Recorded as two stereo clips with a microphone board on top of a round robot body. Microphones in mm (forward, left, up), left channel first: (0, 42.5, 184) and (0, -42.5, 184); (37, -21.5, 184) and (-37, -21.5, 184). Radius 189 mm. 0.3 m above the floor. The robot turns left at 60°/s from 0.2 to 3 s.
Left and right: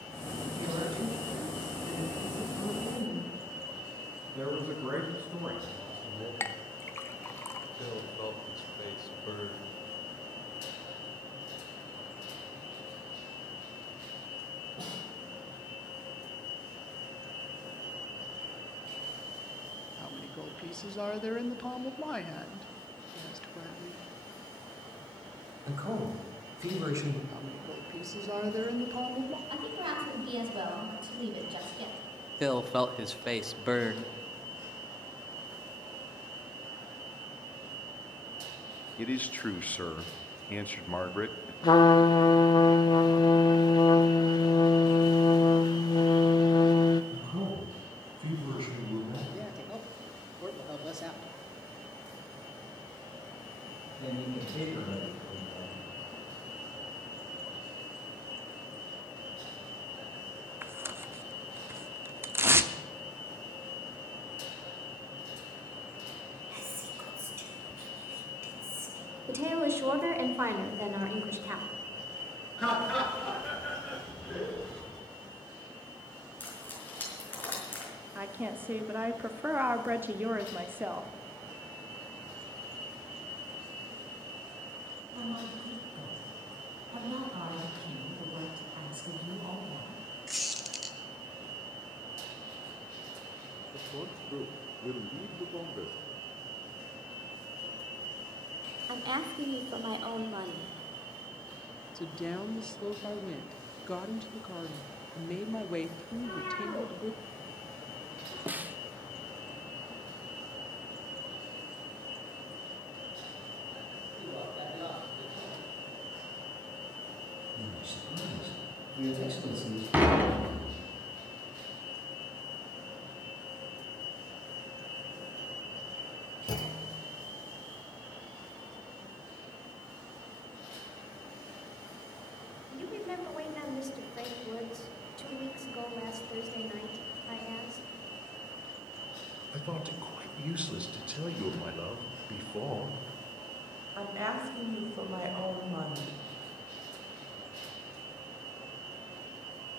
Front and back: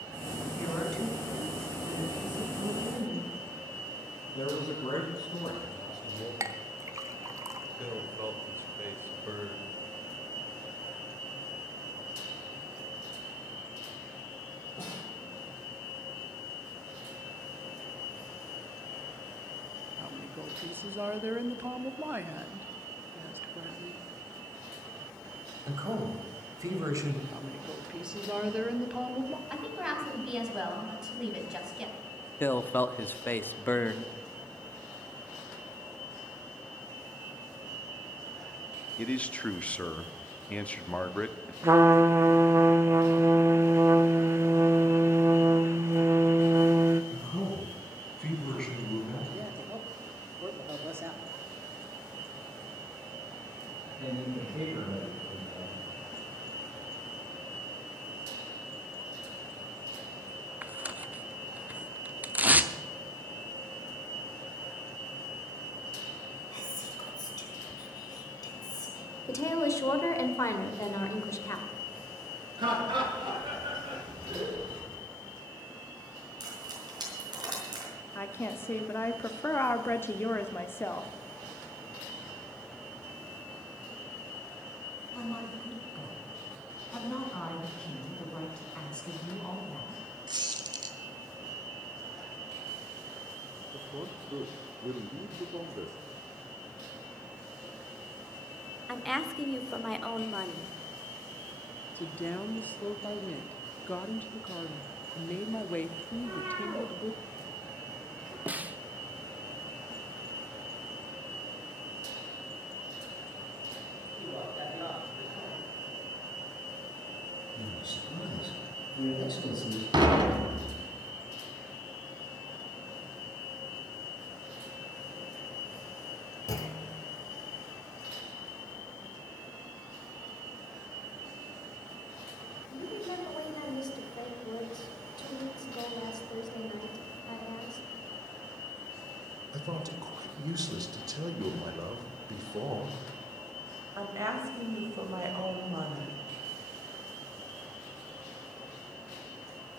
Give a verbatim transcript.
There was a great story. Bill felt his face burn. How many gold pieces are there in the palm of my hand? He asked quietly. A comb. Feverishly. How many gold pieces are there in the palm of my hand? I think perhaps it would be as well not to leave it just yet. Phil felt his face burn. It is true, sir, answered Margaret. Oh, feverishly moving. Yeah, take off. Work will help us out. Then you can take her. The tail is shorter and finer than our English cow. I can't say, but I prefer our bread to yours myself. Oh, my people, have not I, the king, the right to ask of you all why? The fourth group will lead the longest. I'm asking you for my own money. So down the slope I went, got into the garden, and made my way through the tangled wood. No surprise. Your Excellency. I thought it quite useless to tell you of my love before. I'm asking you for my own money.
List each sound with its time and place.
0.6 s a woman speaking: 55° right, 4.5 m; by 3.3 s 155° left, 4.5 m
4.3 s a man speaking: 15° right, 5.5 m
6.4 s a clink: 145° left, 0.9 m
7.8 s a man speaking: 125° left, 1.9 m
14.8 s a snare drum: 60° right, 6 m
20.0 s a woman speaking: 160° left, 1.0 m
25.7 s a man speaking: 140° right, 2.5 m
27.3 s a woman speaking: 105° right, 1.6 m
29.5 s a woman speaking: 95° right, 4 m
32.4 s a man speaking: 10° right, 0.9 m
39.0 s a man speaking: 45° left, 0.9 m
41.6 s a trumpet: 130° left, 0.5 m
47.1 s a man speaking: 75° right, 7.5 m
49.3 s a man speaking: 170° right, 1.7 m
54.0 s a man speaking: 140° left, 8 m
60.6 s tearing paper: 125° right, 1.1 m
66.5 s whispering: 30° right, 5 m
69.3 s a woman speaking: 35° right, 2 m
72.6 s laughter: 170° left, 7 m
76.4 s frying: 155° left, 5 m
78.2 s a woman speaking: 35° right, 1.0 m
85.1 s a woman speaking: 75° right, 4 m
90.3 s a squeak: straight behind, 1.7 m
93.7 s a man speaking: 165° right, 1.3 m
98.9 s a woman speaking: 85° right, 1.3 m
102.0 s a woman speaking: 25° left, 1.0 m
106.1 s a cat meowing: 145° left, 4.5 m
108.5 s a snare drum: 135° right, 0.8 m
114.2 s a man speaking: 120° right, 2.5 m
117.5 s a man speaking: 20° right, 5.5 m
119.9 s dishes clattering: 160° right, 2.5 m
126.5 s a clunk: 45° left, 0.9 m
132.7 s a woman speaking: 5° left, 2.5 m
139.5 s a man speaking: 165° right, 2.0 m
144.0 s a woman speaking: 140° right, 3 m